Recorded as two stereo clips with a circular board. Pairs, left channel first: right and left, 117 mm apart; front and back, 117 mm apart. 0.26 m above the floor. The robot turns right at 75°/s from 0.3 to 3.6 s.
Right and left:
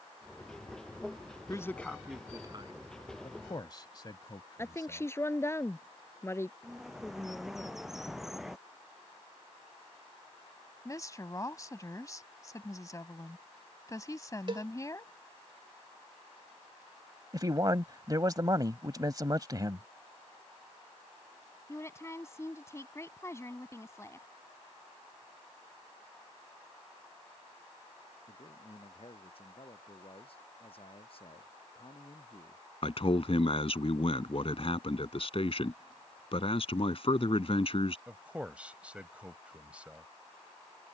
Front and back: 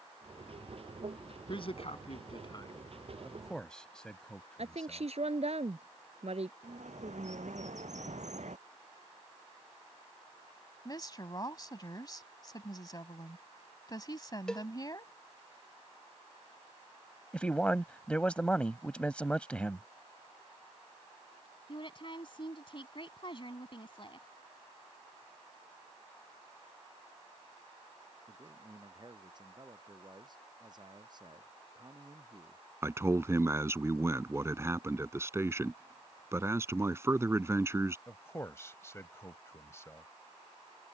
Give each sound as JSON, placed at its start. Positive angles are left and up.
{"t": 1.5, "sound": "a man speaking", "azimuth_deg": -35}
{"t": 3.2, "sound": "a man speaking", "azimuth_deg": -105}
{"t": 4.6, "sound": "a woman speaking", "azimuth_deg": -155}
{"t": 6.6, "sound": "a bird", "azimuth_deg": 175}
{"t": 10.8, "sound": "a woman speaking", "azimuth_deg": -40}
{"t": 14.5, "sound": "a cowbell", "azimuth_deg": 80}
{"t": 17.3, "sound": "a man speaking", "azimuth_deg": 75}
{"t": 21.7, "sound": "a woman speaking", "azimuth_deg": -30}
{"t": 28.3, "sound": "a man speaking", "azimuth_deg": -130}
{"t": 32.8, "sound": "a man speaking", "azimuth_deg": -115}
{"t": 38.1, "sound": "a man speaking", "azimuth_deg": 25}